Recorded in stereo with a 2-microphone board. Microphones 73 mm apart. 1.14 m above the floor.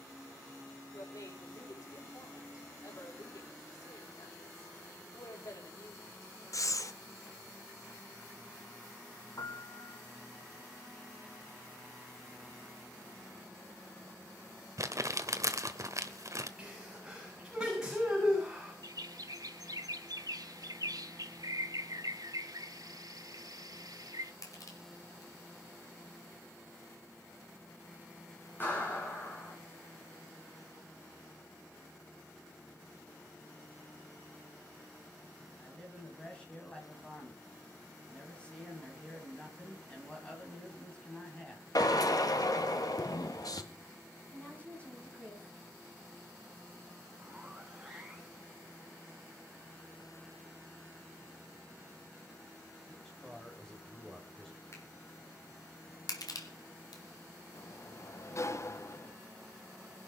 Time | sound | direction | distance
0.9 | a woman speaking | 65° left (ahead or behind) | 6 m
6.5 | breathing | 50° left (ahead or behind) | 0.8 m
9.4 | a piano | 60° left (ahead or behind) | 1.8 m
14.8 | crumpling | 50° right (ahead or behind) | 1.2 m
16.6 | a sneeze | 5° right (ahead or behind) | 7 m
18.8 | a bird | 65° right (ahead or behind) | 1.1 m
24.4 | crushing | 60° left (ahead or behind) | 4.5 m
28.6 | a clap | 30° left (ahead or behind) | 9 m
35.6 | a man speaking | 15° left (ahead or behind) | 6.5 m
41.8 | a drill | 65° left (ahead or behind) | 1.5 m
44.3 | a woman speaking | 20° left (ahead or behind) | 8 m
47.2 | a zipper | 5° right (ahead or behind) | 7.5 m
52.9 | a man speaking | 10° left (ahead or behind) | 6 m
54.7 | a finger snap | 40° left (ahead or behind) | 4.5 m
56.1 | crushing | 70° left (ahead or behind) | 3 m
57.5 | a sliding door | 45° left (ahead or behind) | 0.6 m